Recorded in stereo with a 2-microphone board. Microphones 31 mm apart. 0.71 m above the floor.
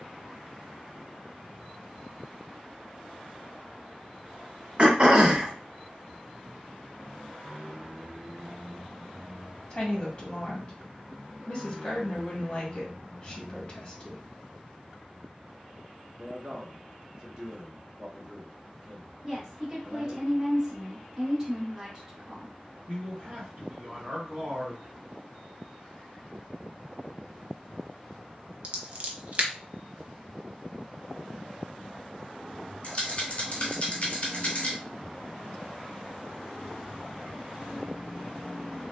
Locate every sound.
4.8 s throat clearing: 35° right (ahead or behind), 0.6 m
9.7 s a woman speaking: 30° left (ahead or behind), 1.1 m
16.2 s a man speaking: 20° right (ahead or behind), 1.5 m
19.2 s a woman speaking: 15° right (ahead or behind), 0.8 m
22.9 s a man speaking: 45° right (ahead or behind), 1.5 m
28.6 s scissors: 45° right (ahead or behind), 0.7 m
32.8 s a rattle: 45° left (ahead or behind), 1.0 m